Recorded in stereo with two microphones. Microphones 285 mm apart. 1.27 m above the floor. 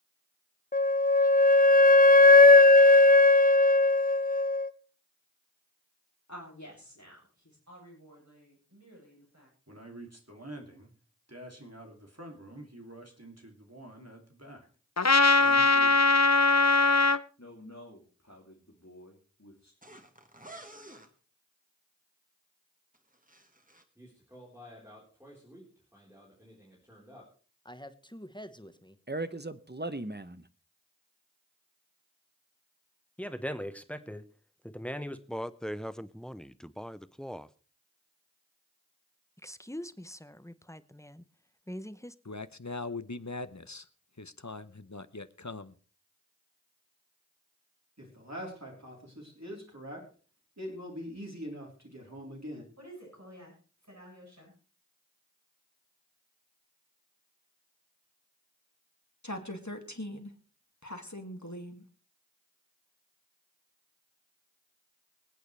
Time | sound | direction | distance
0.7 | a flute | 30° left (ahead or behind) | 0.6 m
6.3 | a woman speaking | 75° left (ahead or behind) | 3.5 m
7.7 | a woman speaking | 80° right | 8.5 m
9.7 | a man speaking | 60° right (ahead or behind) | 2.5 m
15.0 | a trumpet | 65° left (ahead or behind) | 0.6 m
17.4 | a man speaking | 70° left (ahead or behind) | 3 m
19.8 | a zipper | 30° right (ahead or behind) | 1.6 m
23.9 | a man speaking | 10° right (ahead or behind) | 4 m
27.6 | a man speaking | 15° left (ahead or behind) | 1.1 m
29.1 | a man speaking | 35° right (ahead or behind) | 0.8 m
33.2 | a man speaking | 5° left (ahead or behind) | 1.1 m
35.3 | a man speaking | centre (ahead or behind) | 0.5 m
39.4 | a woman speaking | 10° left (ahead or behind) | 0.7 m
42.2 | a man speaking | 75° left (ahead or behind) | 0.8 m
48.0 | a man speaking | 70° right (ahead or behind) | 3.5 m
52.8 | a woman speaking | 70° right (ahead or behind) | 9.5 m
59.2 | a woman speaking | 75° left (ahead or behind) | 2 m